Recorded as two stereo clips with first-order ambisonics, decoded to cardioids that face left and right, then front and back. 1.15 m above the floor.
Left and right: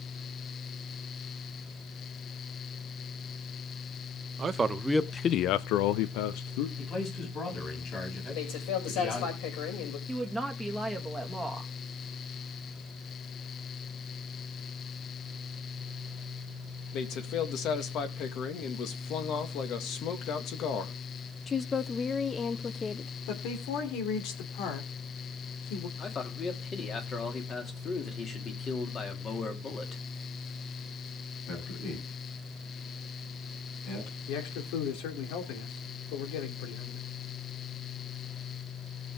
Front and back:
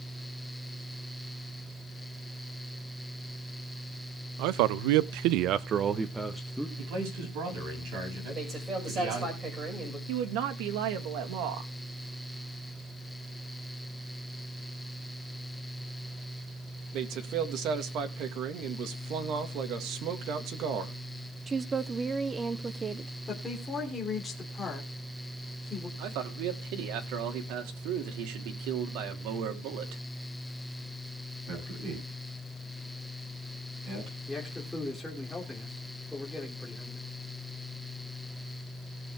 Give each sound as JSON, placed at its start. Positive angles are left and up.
{"t": 4.4, "sound": "a man speaking", "azimuth_deg": -155, "distance_m": 0.8}
{"t": 6.8, "sound": "a man speaking", "azimuth_deg": 150, "distance_m": 7.0}
{"t": 8.3, "sound": "a man speaking", "azimuth_deg": 110, "distance_m": 6.0}
{"t": 10.1, "sound": "a woman speaking", "azimuth_deg": 180, "distance_m": 1.7}
{"t": 16.9, "sound": "a man speaking", "azimuth_deg": 140, "distance_m": 1.8}
{"t": 21.5, "sound": "a woman speaking", "azimuth_deg": 135, "distance_m": 0.6}
{"t": 23.3, "sound": "a woman speaking", "azimuth_deg": 75, "distance_m": 3.0}
{"t": 26.0, "sound": "a man speaking", "azimuth_deg": 155, "distance_m": 2.5}
{"t": 31.5, "sound": "a man speaking", "azimuth_deg": 130, "distance_m": 8.5}
{"t": 34.3, "sound": "a man speaking", "azimuth_deg": 85, "distance_m": 3.0}